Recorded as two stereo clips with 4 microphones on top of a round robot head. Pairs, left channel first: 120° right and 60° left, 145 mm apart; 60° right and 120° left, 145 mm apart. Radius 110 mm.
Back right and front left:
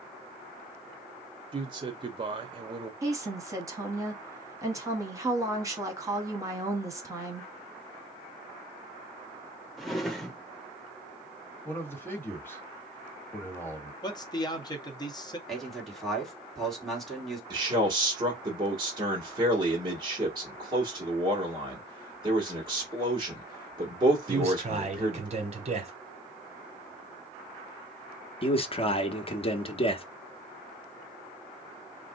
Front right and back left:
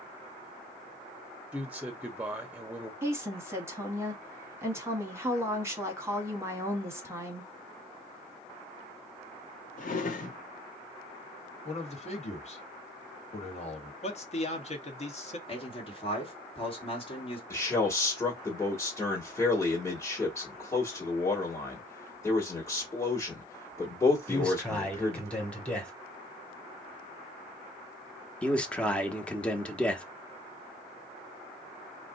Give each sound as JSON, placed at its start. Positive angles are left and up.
{"t": 1.5, "sound": "a man speaking", "azimuth_deg": 50, "distance_m": 0.7}
{"t": 3.0, "sound": "a woman speaking", "azimuth_deg": 80, "distance_m": 1.2}
{"t": 9.8, "sound": "a drawer", "azimuth_deg": -35, "distance_m": 0.8}
{"t": 11.7, "sound": "a man speaking", "azimuth_deg": -50, "distance_m": 1.6}
{"t": 14.0, "sound": "a man speaking", "azimuth_deg": -70, "distance_m": 1.0}
{"t": 15.5, "sound": "a man speaking", "azimuth_deg": -35, "distance_m": 1.6}
{"t": 17.5, "sound": "a man speaking", "azimuth_deg": 5, "distance_m": 1.4}
{"t": 24.3, "sound": "a man speaking", "azimuth_deg": 25, "distance_m": 1.4}
{"t": 28.4, "sound": "a man speaking", "azimuth_deg": -135, "distance_m": 0.8}